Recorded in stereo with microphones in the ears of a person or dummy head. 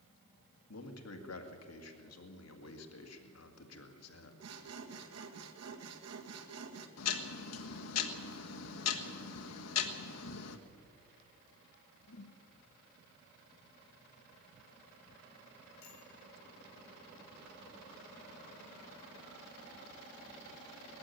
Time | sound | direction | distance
0.7 | a man speaking | 90° left | 2 m
4.4 | sawing | 80° right | 1.8 m
7.0 | ticking | 85° left | 1.4 m
12.1 | a whoosh | 75° left (ahead or behind) | 1.4 m
15.8 | a bicycle bell | 75° left (ahead or behind) | 4 m